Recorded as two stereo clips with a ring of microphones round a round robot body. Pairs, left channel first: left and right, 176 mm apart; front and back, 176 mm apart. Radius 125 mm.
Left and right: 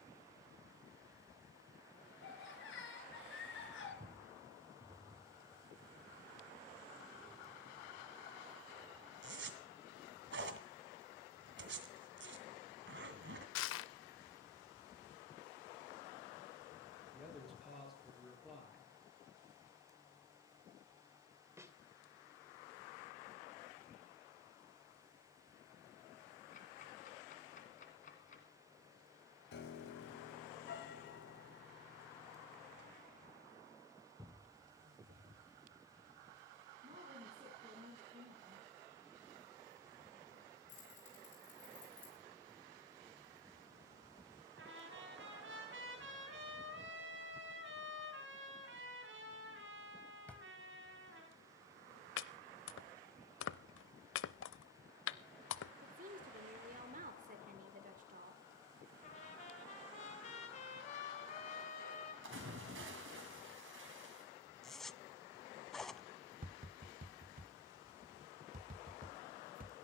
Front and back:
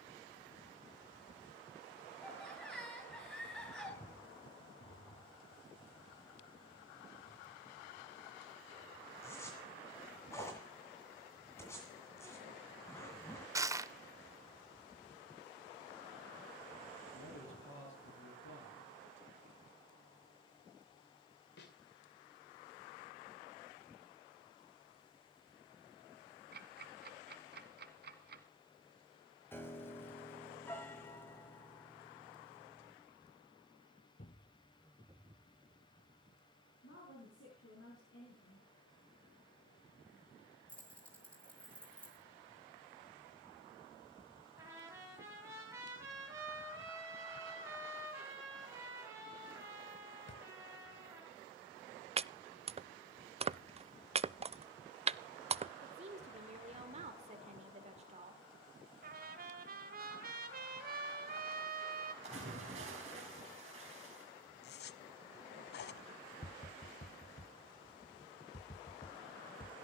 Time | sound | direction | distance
2.2 | laughter | 85° left | 9.5 m
4.0 | footsteps | 60° right | 0.8 m
9.2 | a zipper | 80° right | 2 m
13.6 | crushing | 105° left | 0.6 m
17.1 | a man speaking | straight ahead | 8 m
21.6 | a snare drum | 15° right | 2.5 m
26.5 | ticking | 150° left | 2 m
29.5 | a piano | 80° left | 3.5 m
34.2 | footsteps | 25° right | 0.6 m
36.8 | a woman speaking | 40° right | 5.5 m
40.7 | keys jangling | 85° left | 8.5 m
44.6 | a trumpet | 100° right | 4 m
50.3 | a drawer | 5° left | 1.3 m
52.2 | chopping | 120° left | 0.5 m
55.8 | a woman speaking | 130° right | 2.0 m
59.0 | a trumpet | 150° left | 2.5 m
62.2 | a splash | 115° right | 4.5 m
64.6 | a zipper | straight ahead | 0.6 m
66.4 | tapping | 55° right | 0.6 m